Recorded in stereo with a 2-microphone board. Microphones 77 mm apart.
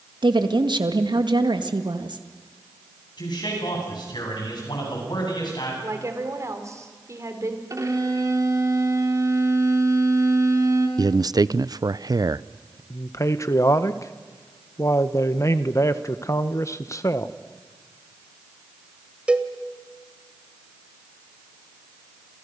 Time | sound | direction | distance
0.2 | a woman speaking | 80° right | 2.0 m
3.2 | a man speaking | 75° left (ahead or behind) | 9.5 m
5.8 | a woman speaking | 40° right (ahead or behind) | 3.5 m
7.7 | a violin | 45° right (ahead or behind) | 3.5 m
11.0 | a man speaking | 60° right (ahead or behind) | 0.5 m
12.9 | a man speaking | 40° left (ahead or behind) | 1.3 m
19.3 | a cowbell | 15° right (ahead or behind) | 1.9 m